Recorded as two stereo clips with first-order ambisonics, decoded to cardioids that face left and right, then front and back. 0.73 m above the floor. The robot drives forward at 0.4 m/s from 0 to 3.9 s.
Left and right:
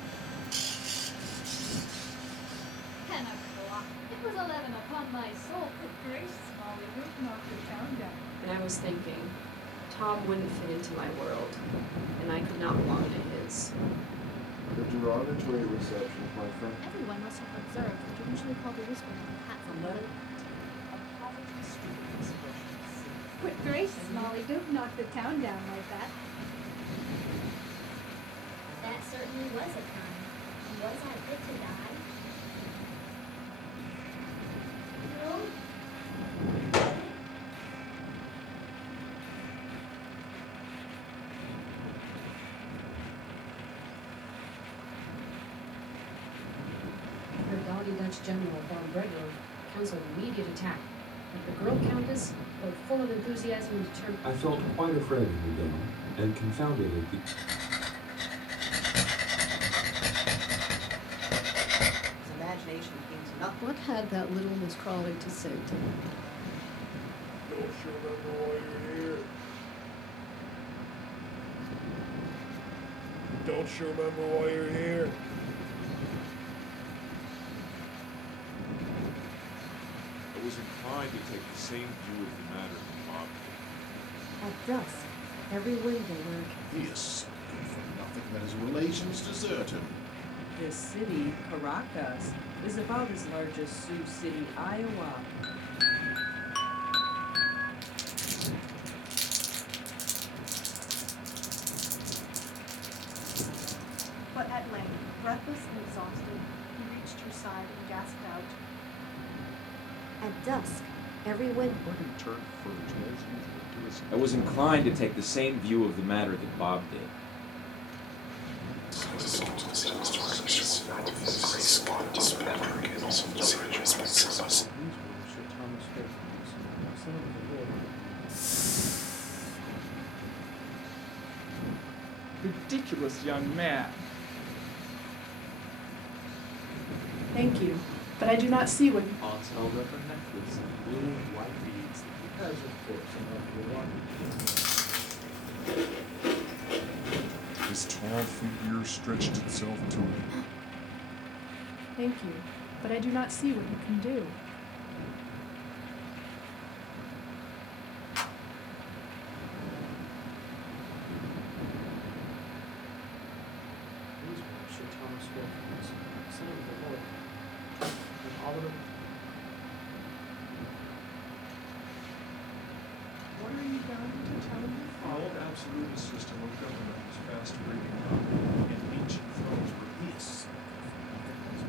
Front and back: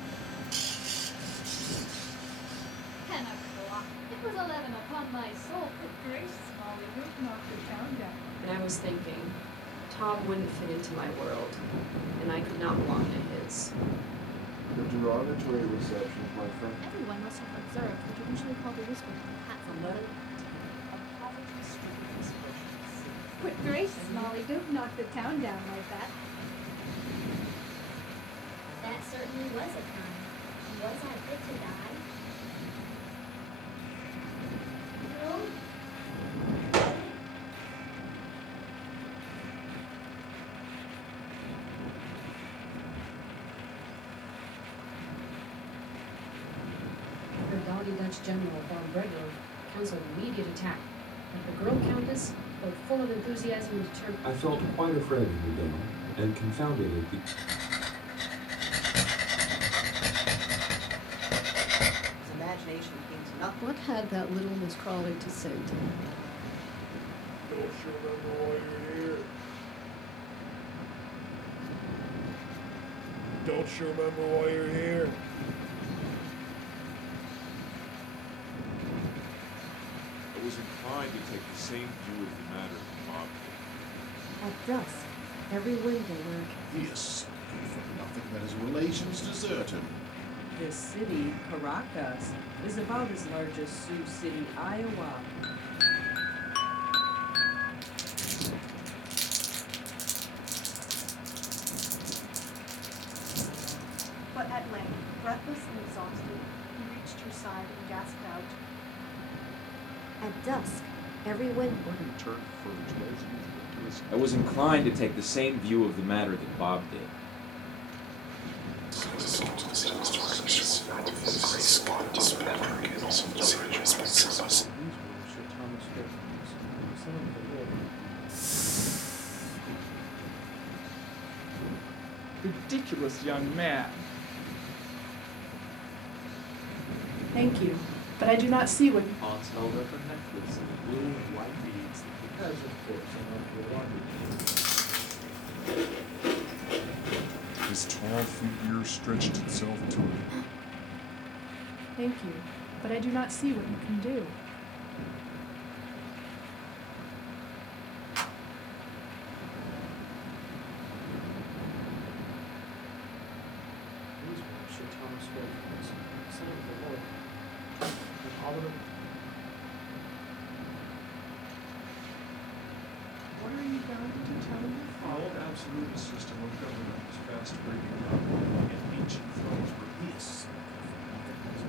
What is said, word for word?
Ten o'clock. It was eleven upon my soul. Good gracious, Molly, we've knocked the town down. And I was thinking, Tom wouldn't fit into my world, and I could not belong to his. The derogatory reception, my friend. Everyone must have observed what you usually call the whispering of hats on letter. Good gracious, Molly, don't knock the town down like that. That certainly was a time. Was I fit to die? No. Her doughty Dutch General von Breglo counseled immediate attack, but the girl Countess, though full of enthusiasm and determination. I felt quite afraid of the gun, and confounded at the... His imagination came to nothing. What had that little Miss Crawley to say to him? Don't you remember why you're here? Don't you remember why you're here? I was inclined to take the same view of the matter from Bob. At dusk, every window where... He is so good for nothing that his relations desert him. This city, Caracas, is about as large as Sioux City, Iowa. But at length, breathless and exhausted, he reached her side and gasped out. At dusk, every wind... turned first, as usual. I was inclined to take the same view of the matter that Bob did. Ridiculous young man. Thank you. But I do not see what... Aunt's held up a necklace of blue and white beads that he has, of course, enough to His tall figure stretched itself to it. Thank you, but I do not see what you can do. These words Sir Thomas Wilkins, son of the Lord. What are you bound to tell me? The old absolute system of government is fast breaking up, and ancient thrones were peace.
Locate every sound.
0.1 s a bird: 125° right, 1.1 m; by 2.7 s 155° right, 1.9 m
3.1 s a woman speaking: 55° left, 1.5 m; by 5.7 s 70° left, 1.4 m
5.8 s a woman speaking: 15° left, 1.0 m
8.4 s a woman speaking: 135° right, 2 m
14.8 s a man speaking: 155° left, 1.2 m
16.8 s a woman speaking: 145° left, 0.5 m
19.6 s a woman speaking: 165° left, 1.7 m
23.4 s a woman speaking: 95° right, 0.6 m
28.8 s a woman speaking: 130° right, 2.5 m
35.0 s a child speaking: 55° left, 0.7 m
36.7 s a gunshot: 140° left, 0.9 m
42.9 s a splash: 165° left, 2 m
47.5 s a woman speaking: 155° right, 3 m
54.2 s a man speaking: 160° right, 3 m
57.3 s breathing: 50° left, 1.2 m
62.2 s a man speaking: 160° right, 3 m
63.6 s a woman speaking: 70° left, 0.5 m
67.5 s a man speaking: 165° left, 2.5 m
73.5 s a man speaking: 155° right, 0.6 m
80.3 s a man speaking: 40° left, 0.6 m
84.4 s a woman speaking: 175° right, 0.5 m
86.7 s a man speaking: 120° left, 1.1 m
90.5 s a woman speaking: 90° left, 0.9 m
95.4 s a chime: 15° left, 1.0 m
97.8 s crumpling: 130° right, 1.3 m
104.3 s a woman speaking: 75° left, 1.4 m
110.2 s a woman speaking: 85° right, 0.6 m
111.8 s a man speaking: 135° left, 0.5 m
114.1 s a man speaking: 50° left, 0.5 m
118.9 s whispering: 155° left, 0.9 m
124.7 s a man speaking: 105° left, 0.5 m
128.3 s a whoosh: 95° left, 1.0 m
132.4 s a woman speaking: 135° right, 0.6 m
137.3 s a woman speaking: 175° right, 1.8 m
139.2 s a man speaking: 35° left, 1.6 m
142.4 s a man speaking: 165° left, 1.8 m
144.1 s chewing: 45° left, 0.9 m
147.7 s a man speaking: 15° right, 0.7 m
150.3 s a gasp: 170° right, 3 m
152.0 s a woman speaking: 110° left, 0.7 m
158.2 s a clap: 135° left, 1.4 m
164.2 s a man speaking: 140° right, 1.9 m
167.8 s a snare drum: 155° right, 2.5 m
173.3 s a woman speaking: 160° left, 1.3 m
175.0 s a man speaking: 105° left, 1.6 m
180.0 s a man speaking: 115° left, 2 m